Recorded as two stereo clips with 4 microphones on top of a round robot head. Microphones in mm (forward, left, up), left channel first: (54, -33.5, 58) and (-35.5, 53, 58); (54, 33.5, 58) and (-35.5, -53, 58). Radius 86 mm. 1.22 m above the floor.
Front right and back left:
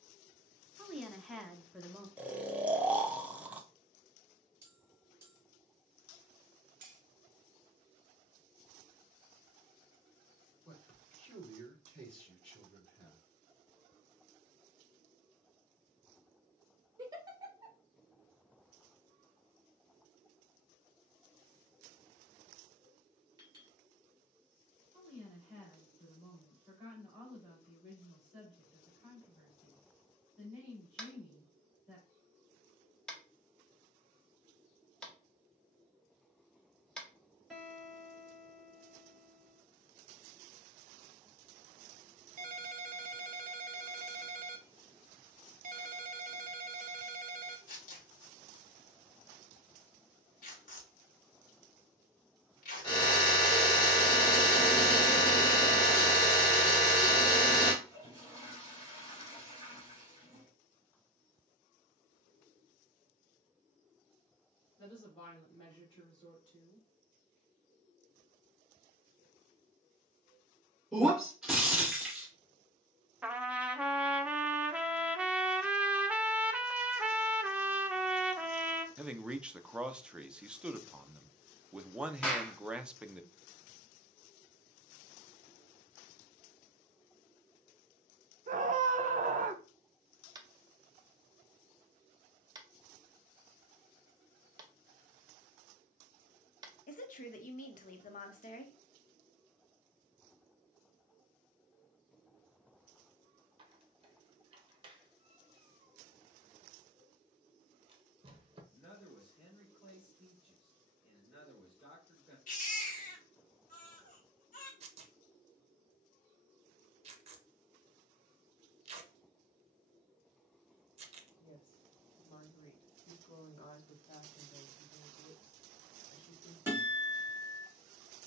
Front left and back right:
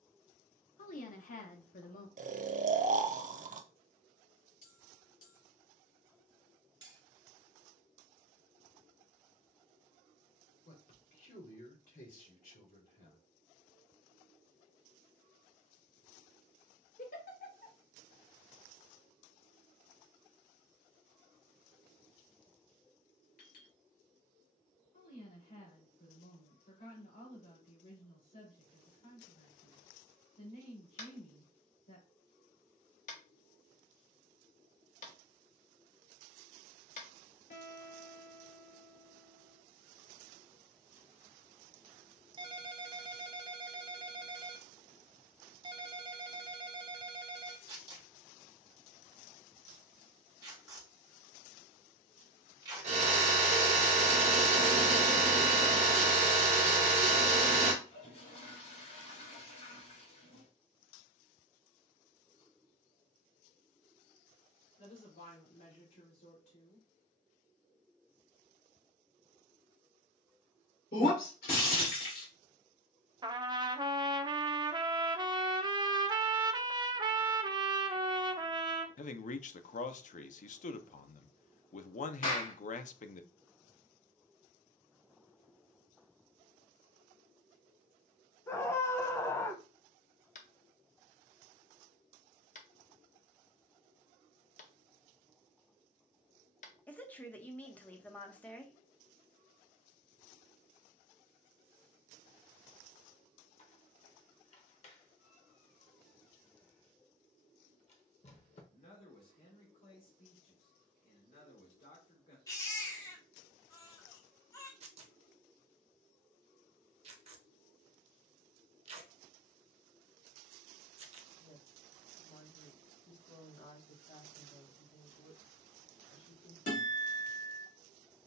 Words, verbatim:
Pollyanna had, for the moment. What peculiar taste you children have. Pollyanna had, for the moment, forgotten all about the original subject of the controversy. The name Jamie, that... That is a violent measure to resort to. Whoops! Having reached the cross trees, he stood upon them, with one hand grasping the... Is it true that you mean to leave the monastery? Another was Henry Clay's speeches, and another was Doctor Gun... Yes, Marguerite, he's glowing eyes with passion, though, even with lips. As you can...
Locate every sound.
0.8 s a woman speaking: 50° left, 0.9 m
2.2 s snoring: 145° right, 0.5 m
4.6 s a bell: 65° left, 2.5 m
6.8 s cutlery clinking: 165° left, 0.7 m
10.7 s a man speaking: 40° left, 2 m
17.0 s a giggle: 75° left, 0.8 m
23.4 s a clink: 75° left, 2.5 m
24.9 s a woman speaking: 55° left, 2.5 m
31.0 s tapping: 40° left, 1.4 m
37.5 s a guitar: 50° left, 2.5 m
42.4 s a ringtone: 170° left, 0.6 m
47.7 s tearing paper: 75° right, 1.4 m
52.8 s a drill: 100° right, 1.3 m
57.8 s a toilet flushing: 70° left, 2.5 m
64.8 s a woman speaking: 30° left, 1.7 m
70.9 s breaking glass: 45° left, 2.5 m
73.2 s a trumpet: 150° right, 0.6 m
79.0 s a man speaking: 55° left, 0.5 m
82.2 s a clap: 35° left, 1.5 m
88.5 s a scream: 115° left, 0.7 m
90.3 s tapping: 80° left, 0.5 m
96.9 s a woman speaking: 35° right, 0.9 m
103.6 s a squeak: 85° left, 0.8 m
108.7 s a man speaking: 55° left, 1.7 m
112.5 s a baby crying: 20° right, 1.0 m
114.8 s tearing paper: straight behind, 0.5 m
121.4 s a woman speaking: 5° left, 1.0 m
126.7 s a guitar: 65° left, 2 m